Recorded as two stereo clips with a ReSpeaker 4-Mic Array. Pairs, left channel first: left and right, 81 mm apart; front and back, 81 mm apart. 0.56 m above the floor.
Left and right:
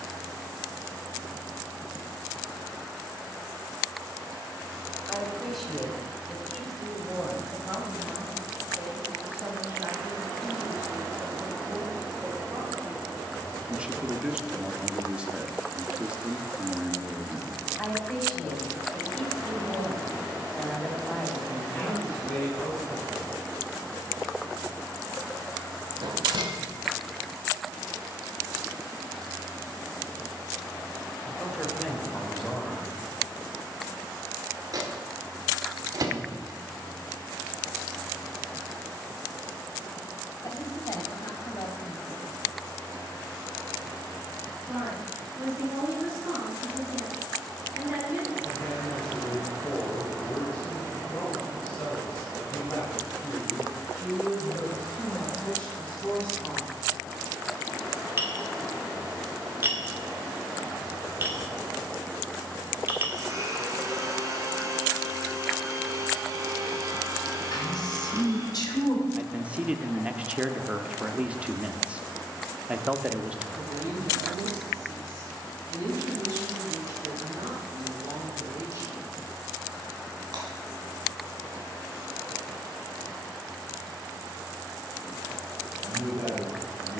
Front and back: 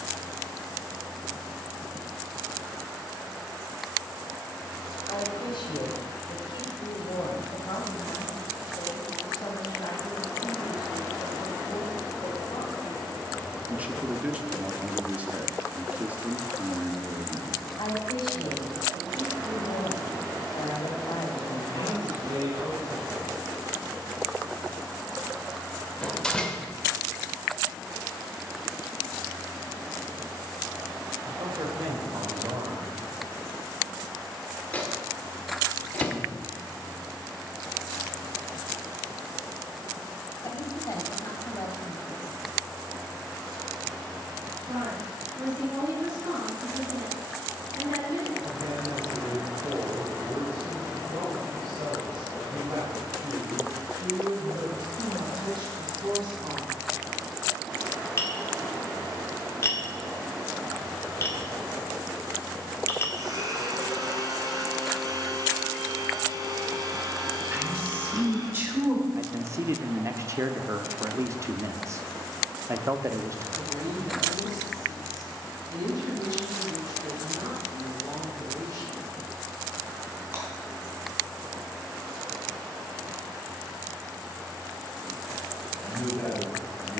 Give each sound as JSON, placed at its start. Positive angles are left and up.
{"t": 5.1, "sound": "a woman speaking", "azimuth_deg": 0, "distance_m": 2.5}
{"t": 7.5, "sound": "a woman speaking", "azimuth_deg": -25, "distance_m": 3.0}
{"t": 13.7, "sound": "a man speaking", "azimuth_deg": -145, "distance_m": 1.1}
{"t": 17.8, "sound": "a woman speaking", "azimuth_deg": 5, "distance_m": 4.0}
{"t": 21.6, "sound": "a man speaking", "azimuth_deg": 155, "distance_m": 6.5}
{"t": 26.0, "sound": "a door slam", "azimuth_deg": -80, "distance_m": 1.3}
{"t": 31.2, "sound": "a man speaking", "azimuth_deg": 170, "distance_m": 3.0}
{"t": 34.7, "sound": "a microwave", "azimuth_deg": -65, "distance_m": 1.5}
{"t": 40.4, "sound": "a woman speaking", "azimuth_deg": 45, "distance_m": 2.5}
{"t": 44.6, "sound": "a woman speaking", "azimuth_deg": -150, "distance_m": 6.0}
{"t": 48.4, "sound": "a man speaking", "azimuth_deg": 160, "distance_m": 3.0}
{"t": 54.9, "sound": "a woman speaking", "azimuth_deg": 160, "distance_m": 4.5}
{"t": 58.2, "sound": "tapping", "azimuth_deg": -40, "distance_m": 1.8}
{"t": 63.1, "sound": "a blender", "azimuth_deg": -140, "distance_m": 2.5}
{"t": 67.5, "sound": "a man speaking", "azimuth_deg": 120, "distance_m": 3.0}
{"t": 69.2, "sound": "a man speaking", "azimuth_deg": -160, "distance_m": 0.8}
{"t": 73.5, "sound": "a woman speaking", "azimuth_deg": -135, "distance_m": 6.0}
{"t": 80.3, "sound": "breaking glass", "azimuth_deg": -120, "distance_m": 3.0}
{"t": 85.8, "sound": "a man speaking", "azimuth_deg": -70, "distance_m": 4.5}